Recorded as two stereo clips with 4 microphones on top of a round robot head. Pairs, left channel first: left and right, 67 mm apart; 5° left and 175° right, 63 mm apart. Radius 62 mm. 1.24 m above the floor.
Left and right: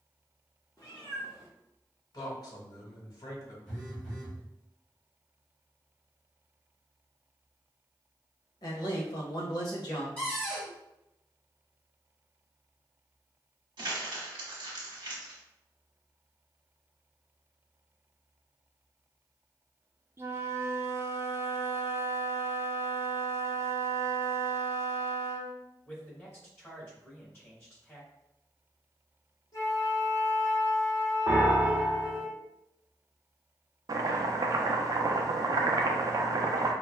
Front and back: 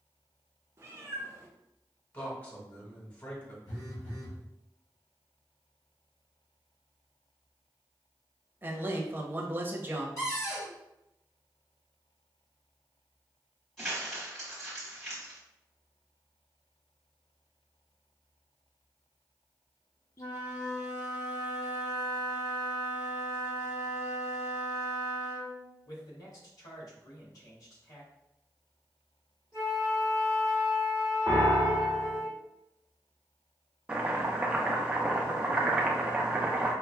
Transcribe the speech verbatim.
thoughts of them and frank them. And leap on one blessed jump. With the next charge, Brian changed tack.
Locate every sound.
0.8 s a cat meowing: 150° left, 0.8 m
2.1 s a man speaking: 65° left, 1.8 m
3.7 s a phone buzzing: 30° left, 1.6 m
8.6 s a man speaking: 125° left, 0.8 m
10.2 s a cupboard door: 30° left, 1.8 m
13.8 s crumpling: 85° right, 1.1 m
20.2 s a flute: 35° right, 0.6 m
25.9 s a man speaking: 30° left, 2.0 m
29.5 s a flute: 50° left, 1.7 m
31.3 s a piano: 110° right, 1.2 m
33.9 s chopping: 100° right, 0.6 m